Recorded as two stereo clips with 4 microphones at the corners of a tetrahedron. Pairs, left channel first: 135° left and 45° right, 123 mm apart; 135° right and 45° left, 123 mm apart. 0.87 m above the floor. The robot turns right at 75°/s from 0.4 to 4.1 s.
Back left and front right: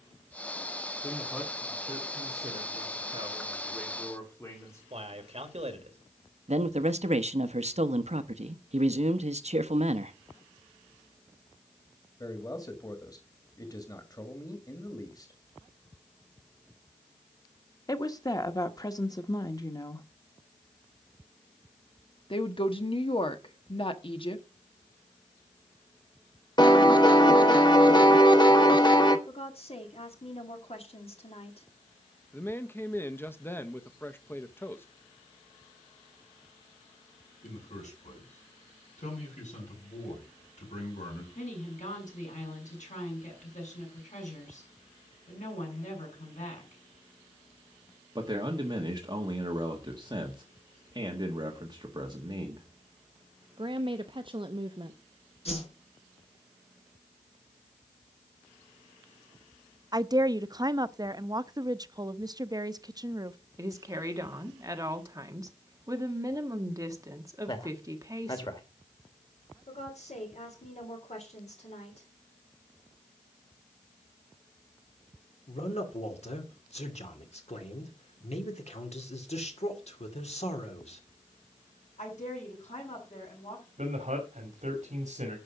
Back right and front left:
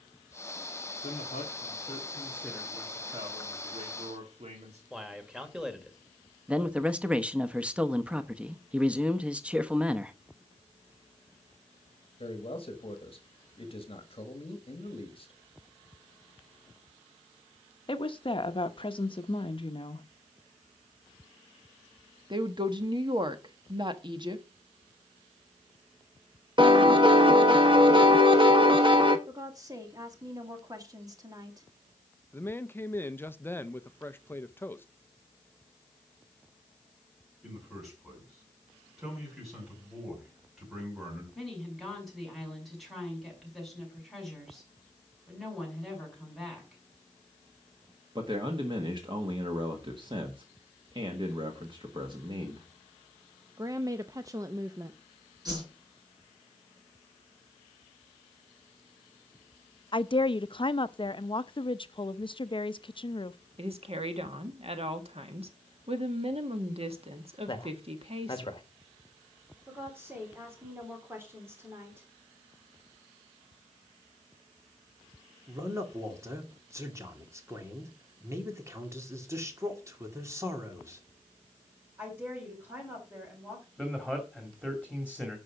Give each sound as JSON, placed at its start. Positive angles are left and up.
{"t": 1.0, "sound": "a man speaking", "azimuth_deg": -160, "distance_m": 2.0}
{"t": 4.9, "sound": "a man speaking", "azimuth_deg": -35, "distance_m": 1.9}
{"t": 6.5, "sound": "a man speaking", "azimuth_deg": -35, "distance_m": 0.8}
{"t": 12.2, "sound": "a man speaking", "azimuth_deg": -170, "distance_m": 1.5}
{"t": 17.9, "sound": "a woman speaking", "azimuth_deg": -170, "distance_m": 1.1}
{"t": 22.3, "sound": "a woman speaking", "azimuth_deg": 95, "distance_m": 1.2}
{"t": 26.6, "sound": "a piano", "azimuth_deg": 90, "distance_m": 1.2}
{"t": 29.3, "sound": "a woman speaking", "azimuth_deg": 105, "distance_m": 2.0}
{"t": 32.3, "sound": "a man speaking", "azimuth_deg": 175, "distance_m": 0.6}
{"t": 37.4, "sound": "a man speaking", "azimuth_deg": 135, "distance_m": 6.5}
{"t": 41.4, "sound": "a woman speaking", "azimuth_deg": 135, "distance_m": 6.5}
{"t": 48.1, "sound": "a man speaking", "azimuth_deg": 5, "distance_m": 1.5}
{"t": 53.6, "sound": "a woman speaking", "azimuth_deg": -10, "distance_m": 0.6}
{"t": 55.5, "sound": "a whoosh", "azimuth_deg": 100, "distance_m": 4.5}
{"t": 59.9, "sound": "a woman speaking", "azimuth_deg": -95, "distance_m": 0.6}
{"t": 63.6, "sound": "a woman speaking", "azimuth_deg": 15, "distance_m": 1.6}
{"t": 67.5, "sound": "a man speaking", "azimuth_deg": 180, "distance_m": 1.6}
{"t": 69.7, "sound": "a woman speaking", "azimuth_deg": 115, "distance_m": 3.0}
{"t": 75.5, "sound": "a man speaking", "azimuth_deg": 110, "distance_m": 2.5}
{"t": 82.0, "sound": "a woman speaking", "azimuth_deg": 120, "distance_m": 6.0}
{"t": 83.8, "sound": "a man speaking", "azimuth_deg": -35, "distance_m": 2.5}